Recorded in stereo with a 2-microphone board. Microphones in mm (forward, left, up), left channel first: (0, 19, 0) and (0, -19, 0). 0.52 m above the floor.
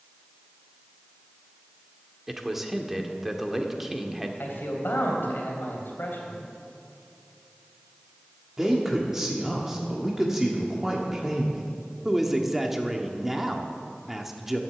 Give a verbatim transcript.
It was hinted that the late king had I feel bound to add my expression. They couldn't see us, but we could see them quite plainly. Who is exaggerating now? asked Joe.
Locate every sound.
2.3 s a man speaking: 5° right (ahead or behind), 1.3 m
4.4 s a man speaking: 70° left (ahead or behind), 3 m
8.6 s a man speaking: 15° right (ahead or behind), 1.4 m
12.1 s a man speaking: 10° right (ahead or behind), 1.0 m